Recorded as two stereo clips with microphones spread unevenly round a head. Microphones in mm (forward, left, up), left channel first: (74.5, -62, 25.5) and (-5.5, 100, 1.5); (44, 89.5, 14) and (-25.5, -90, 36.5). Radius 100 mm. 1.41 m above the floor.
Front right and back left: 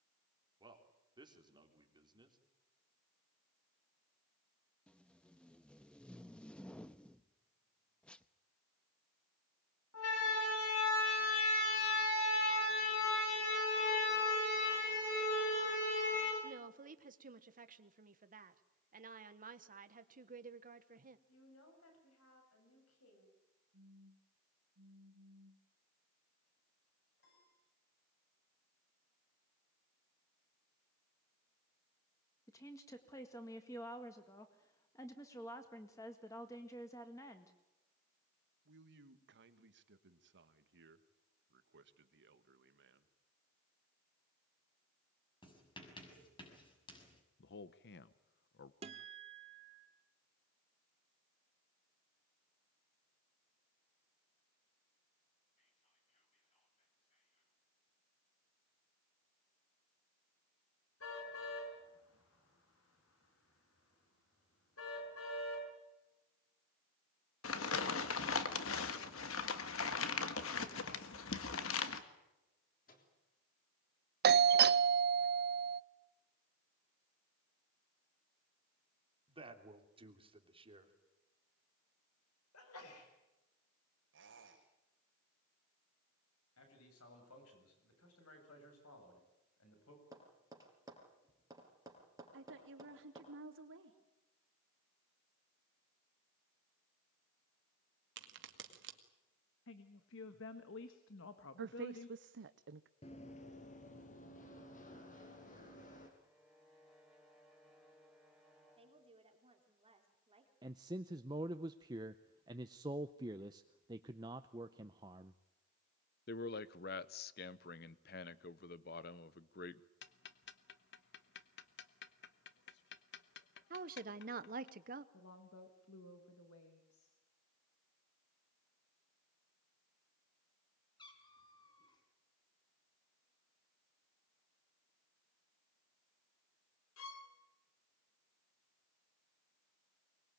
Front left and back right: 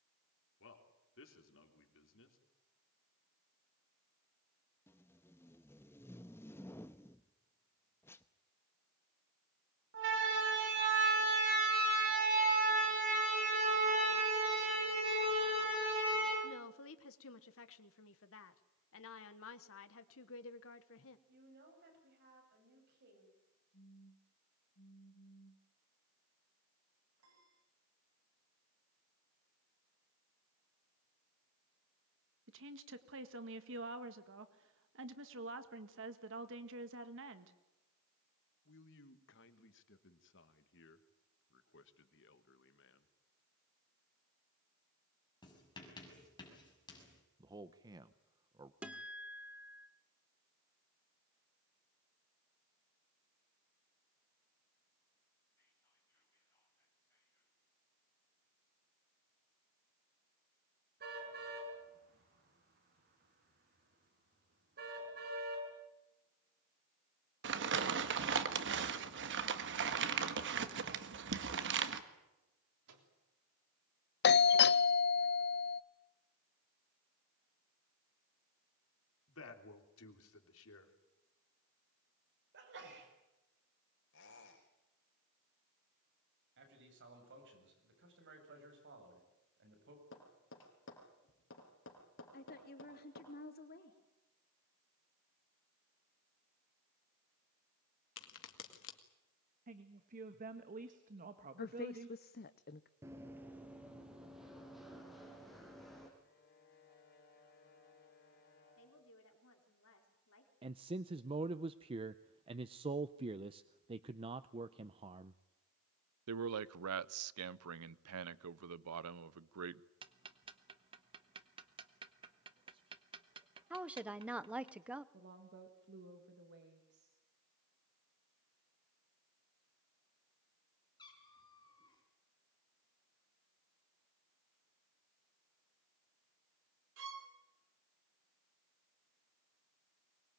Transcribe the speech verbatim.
Well, this is an ugly business. No, Philippe has too much affection for me for that, and I, on my side, have too great a regard for him. You know that we have a new king. The change took place only a few hours ago, and Mister Losberne says that all danger is at an end. Will you kindly step inside here? Requested the elderly man. The whole camp, or... That won't do, said the sheriff. After these solemn functions, the customary pleasures followed, and the Pope... I thought you were a hundred miles away. Hanging a few of them, at least, in all probability. Her face was set and... They will do it at once unless, like... And since his motive was pure, and his soul fearless, they could not work him harm. They were like rats scampering in panic over the bottom of a great... How should I not like to go? The longboat flew over the waves.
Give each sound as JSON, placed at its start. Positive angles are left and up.
{"t": 0.6, "sound": "a man speaking", "azimuth_deg": 50, "distance_m": 4.0}
{"t": 4.9, "sound": "tape being pulled", "azimuth_deg": -10, "distance_m": 0.7}
{"t": 9.9, "sound": "a siren", "azimuth_deg": -85, "distance_m": 8.0}
{"t": 16.4, "sound": "a woman speaking", "azimuth_deg": 75, "distance_m": 1.3}
{"t": 21.3, "sound": "a woman speaking", "azimuth_deg": -75, "distance_m": 8.5}
{"t": 23.7, "sound": "a phone buzzing", "azimuth_deg": 90, "distance_m": 1.7}
{"t": 27.2, "sound": "a piano", "azimuth_deg": -105, "distance_m": 8.5}
{"t": 32.5, "sound": "a woman speaking", "azimuth_deg": -140, "distance_m": 1.9}
{"t": 38.6, "sound": "a man speaking", "azimuth_deg": 95, "distance_m": 1.8}
{"t": 45.4, "sound": "writing", "azimuth_deg": 0, "distance_m": 6.5}
{"t": 47.4, "sound": "a man speaking", "azimuth_deg": -40, "distance_m": 0.9}
{"t": 48.8, "sound": "a guitar", "azimuth_deg": 175, "distance_m": 1.2}
{"t": 55.6, "sound": "whispering", "azimuth_deg": -10, "distance_m": 10.0}
{"t": 61.0, "sound": "a car horn", "azimuth_deg": -70, "distance_m": 6.5}
{"t": 67.4, "sound": "crumpling", "azimuth_deg": -85, "distance_m": 1.7}
{"t": 72.9, "sound": "a microwave", "azimuth_deg": -115, "distance_m": 3.5}
{"t": 74.2, "sound": "a doorbell", "azimuth_deg": 95, "distance_m": 0.5}
{"t": 79.3, "sound": "a man speaking", "azimuth_deg": 55, "distance_m": 3.0}
{"t": 82.5, "sound": "a sneeze", "azimuth_deg": -80, "distance_m": 5.5}
{"t": 84.1, "sound": "a squeak", "azimuth_deg": 100, "distance_m": 5.0}
{"t": 86.6, "sound": "a man speaking", "azimuth_deg": -85, "distance_m": 7.5}
{"t": 90.1, "sound": "tapping", "azimuth_deg": 45, "distance_m": 4.5}
{"t": 92.3, "sound": "a woman speaking", "azimuth_deg": 110, "distance_m": 3.5}
{"t": 98.2, "sound": "a crack", "azimuth_deg": 95, "distance_m": 2.0}
{"t": 99.7, "sound": "a woman speaking", "azimuth_deg": -65, "distance_m": 1.4}
{"t": 101.6, "sound": "a woman speaking", "azimuth_deg": 105, "distance_m": 0.8}
{"t": 103.0, "sound": "running footsteps", "azimuth_deg": -50, "distance_m": 1.7}
{"t": 106.2, "sound": "a violin", "azimuth_deg": 30, "distance_m": 4.5}
{"t": 108.8, "sound": "a woman speaking", "azimuth_deg": 55, "distance_m": 3.5}
{"t": 110.6, "sound": "a man speaking", "azimuth_deg": -170, "distance_m": 0.5}
{"t": 116.3, "sound": "a man speaking", "azimuth_deg": -110, "distance_m": 0.7}
{"t": 120.0, "sound": "ticking", "azimuth_deg": -50, "distance_m": 1.1}
{"t": 123.7, "sound": "a woman speaking", "azimuth_deg": 165, "distance_m": 0.8}
{"t": 125.1, "sound": "a woman speaking", "azimuth_deg": -75, "distance_m": 2.5}
{"t": 131.0, "sound": "a cat meowing", "azimuth_deg": 0, "distance_m": 4.0}
{"t": 137.0, "sound": "a violin", "azimuth_deg": -90, "distance_m": 3.0}